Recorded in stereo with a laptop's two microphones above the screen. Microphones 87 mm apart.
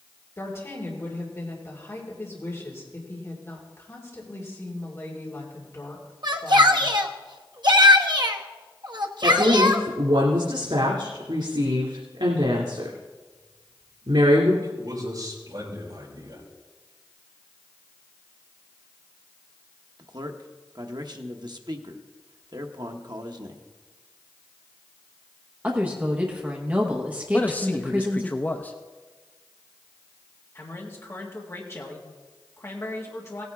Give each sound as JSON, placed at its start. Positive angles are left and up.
{"t": 0.4, "sound": "a woman speaking", "side_deg": 35, "distance_m": 2.5}
{"t": 6.2, "sound": "a shout", "side_deg": -60, "distance_m": 1.1}
{"t": 9.2, "sound": "a woman speaking", "side_deg": -70, "distance_m": 2.5}
{"t": 14.6, "sound": "a man speaking", "side_deg": -55, "distance_m": 4.5}
{"t": 20.0, "sound": "a man speaking", "side_deg": -55, "distance_m": 1.0}
{"t": 25.6, "sound": "a woman speaking", "side_deg": -20, "distance_m": 0.9}
{"t": 27.3, "sound": "a man speaking", "side_deg": 20, "distance_m": 0.5}
{"t": 30.6, "sound": "a man speaking", "side_deg": 30, "distance_m": 1.8}